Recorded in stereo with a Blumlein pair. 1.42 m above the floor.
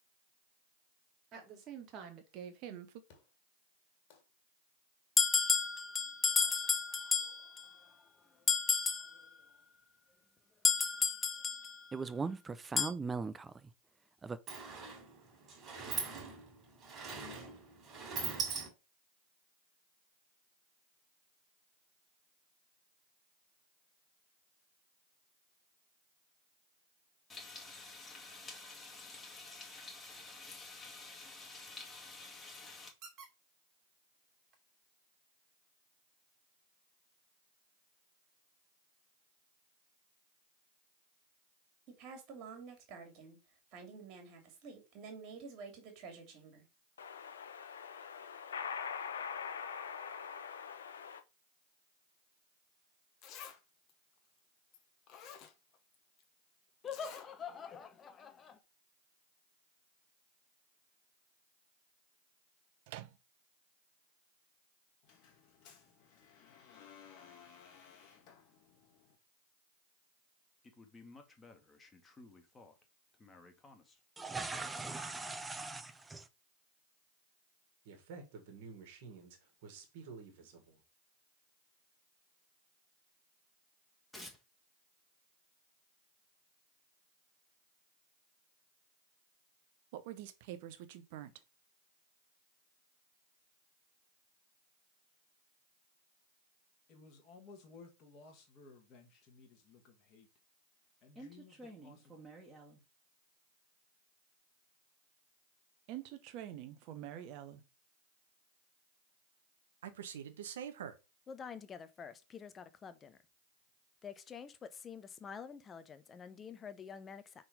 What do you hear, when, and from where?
1.3 s a woman speaking: 30° right, 2.5 m; by 3.0 s 50° right, 0.9 m
3.1 s an explosion: 45° left, 2.5 m
5.2 s a bell: 20° left, 0.7 m
11.9 s a man speaking: 15° right, 0.6 m
14.5 s a sliding door: 25° right, 2.5 m
27.3 s frying: 15° left, 1.6 m
33.0 s a squeak: 30° right, 2.5 m
41.9 s a woman speaking: 40° right, 2.5 m
47.0 s an explosion: 65° left, 0.7 m
53.2 s a zipper: 35° left, 1.0 m
56.8 s laughter: 25° left, 1.0 m
62.9 s a microwave: 50° right, 0.5 m
65.0 s a squeak: 40° left, 1.7 m
70.6 s a man speaking: 15° left, 1.6 m
74.2 s a toilet flushing: 10° right, 0.6 m
77.8 s a man speaking: 50° right, 2 m
84.1 s tearing paper: 5° left, 1.5 m
89.9 s a woman speaking: 50° right, 0.9 m
96.9 s a man speaking: 30° left, 1.5 m
101.2 s a woman speaking: 10° right, 1.7 m
105.9 s a woman speaking: 40° right, 1.0 m
109.8 s a man speaking: 60° right, 0.9 m
111.3 s a woman speaking: 20° left, 0.7 m